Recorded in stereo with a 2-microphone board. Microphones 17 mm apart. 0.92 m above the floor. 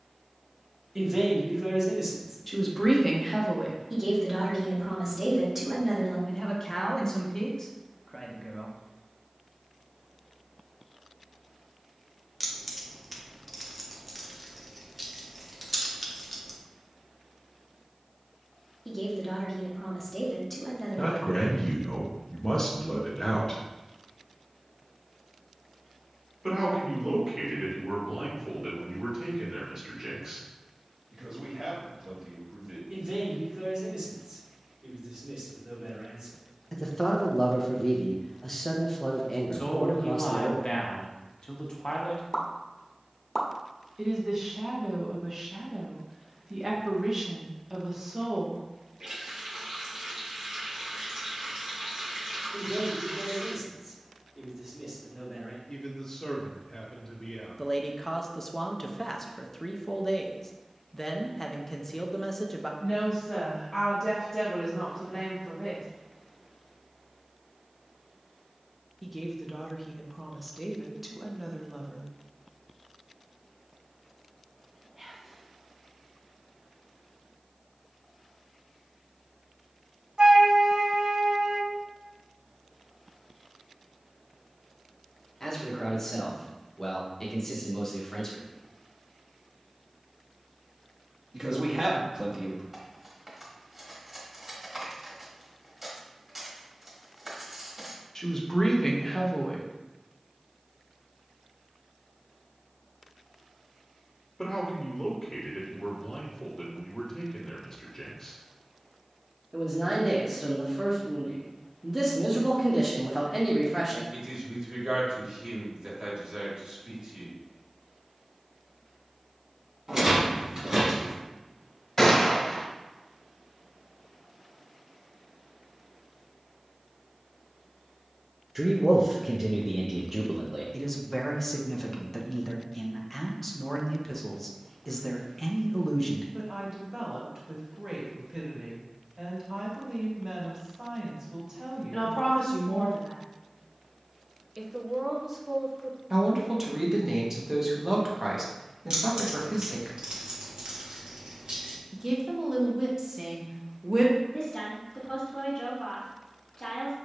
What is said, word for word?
E vem, ele vai assim, s s She was breathing heavily. He gave the daughter he had promised David to another lo- I'd have a cow and some pigs, cried the girl. He gave the daughter he had promised David to another Not lo- Granny, you know. You mustn't let it out. But how can you locate it if you were blindfolded when you were taken there, Mister Jenks? Because we have plenty of provisions. E vem, he was innocent. He was dismissed with no better answer. At the thought of the lover for Vivi, a sudden flood of anger poured So he across the lied, room. bound, till the twilight. It is the shadow of a shadow, the apparition of a soul. E vem, he was innocent. He was dismissed with no better answer. Even the servant happened to be out. The lady caused the swan to fast for three full days. Then, having concealed the message about No, sir, our deaf devil is not to blame for this. He gave the daughter he had promised David to another lover. As for the crowd itself, well, it consisted mostly of Frenchmen. Because we have plenty of... She was breathing heavily. But how can you locate it if you were blindfolded when you were taken there, Mister Jenks? It was nine days till the first moonbeam. In this miserable condition, without any refreshing... It is with regard to him that I desire to speak to you. Tree Wolf, continued the Indian jubilantly. It is very significant that neither in the Acts nor in the epistles is there any allusion. But I developed with great rapidity, and I believe men of science will tell you. And I'll promise you more than that. If the world was full of... How wonderful to read the names of those who loved Christ and suffered for his sake. He gave them a little whip, saying, "Whip." This done, the postboy drove off. Giles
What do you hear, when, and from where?
0.9 s a man speaking: 25° right (ahead or behind), 1.2 m
2.5 s a woman speaking: 10° left (ahead or behind), 0.7 m
3.9 s a woman speaking: 25° right (ahead or behind), 1.8 m
6.3 s a man speaking: 30° left (ahead or behind), 0.8 m
12.4 s keys jangling: 5° right (ahead or behind), 0.8 m
18.9 s a woman speaking: 5° left (ahead or behind), 1.2 m
21.0 s a man speaking: 25° left (ahead or behind), 0.7 m
26.4 s a man speaking: 40° right (ahead or behind), 2 m
31.1 s a man speaking: 55° right (ahead or behind), 1.4 m
32.9 s a man speaking: 75° right (ahead or behind), 2 m
36.7 s a man speaking: 10° left (ahead or behind), 0.8 m
39.5 s a man speaking: 55° left (ahead or behind), 1.0 m
42.3 s a pop: 30° left (ahead or behind), 0.7 m
44.0 s a woman speaking: 25° right (ahead or behind), 0.9 m
49.0 s a running tap: 70° right (ahead or behind), 1.7 m
52.5 s a man speaking: 20° right (ahead or behind), 1.8 m
55.7 s a man speaking: 25° left (ahead or behind), 0.8 m
57.6 s a man speaking: 20° left (ahead or behind), 0.5 m
62.8 s a woman speaking: 10° left (ahead or behind), 1.6 m
69.0 s a woman speaking: 5° right (ahead or behind), 0.7 m
75.0 s whispering: 25° right (ahead or behind), 0.9 m
80.2 s a flute: 85° right, 0.7 m
85.4 s a man speaking: 25° left (ahead or behind), 0.9 m
91.3 s a man speaking: 35° right (ahead or behind), 1.2 m
92.7 s cutlery clinking: 10° right (ahead or behind), 1.3 m
98.2 s a woman speaking: 30° left (ahead or behind), 0.8 m
104.4 s a man speaking: 25° left (ahead or behind), 0.8 m
109.5 s a man speaking: 5° right (ahead or behind), 0.7 m
114.1 s a man speaking: 75° right (ahead or behind), 1.8 m
119.9 s a rattle: 40° right (ahead or behind), 1.9 m
122.0 s a gunshot: 25° left (ahead or behind), 1.0 m
128.6 s a man speaking: 15° right (ahead or behind), 0.5 m
130.7 s a man speaking: 10° left (ahead or behind), 0.7 m
136.3 s a woman speaking: 40° right (ahead or behind), 1.5 m
141.9 s a woman speaking: 50° left (ahead or behind), 1.0 m
144.6 s a woman speaking: 20° right (ahead or behind), 0.8 m
146.1 s a man speaking: 20° right (ahead or behind), 1.0 m
148.9 s keys jangling: 80° right, 1.3 m
151.9 s a woman speaking: 30° right (ahead or behind), 0.8 m
154.3 s a woman speaking: 45° left (ahead or behind), 1.3 m